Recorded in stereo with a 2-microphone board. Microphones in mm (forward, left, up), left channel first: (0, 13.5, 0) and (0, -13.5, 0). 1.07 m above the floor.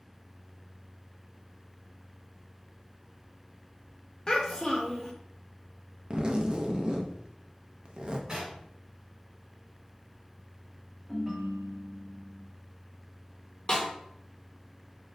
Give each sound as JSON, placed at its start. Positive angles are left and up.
{"t": 4.3, "sound": "a child speaking", "side_deg": 20, "distance_m": 0.5}
{"t": 6.1, "sound": "a zipper", "side_deg": -35, "distance_m": 0.5}
{"t": 8.3, "sound": "knocking", "side_deg": -30, "distance_m": 2.0}
{"t": 11.1, "sound": "a ringtone", "side_deg": -20, "distance_m": 1.2}
{"t": 13.7, "sound": "a snare drum", "side_deg": 35, "distance_m": 1.3}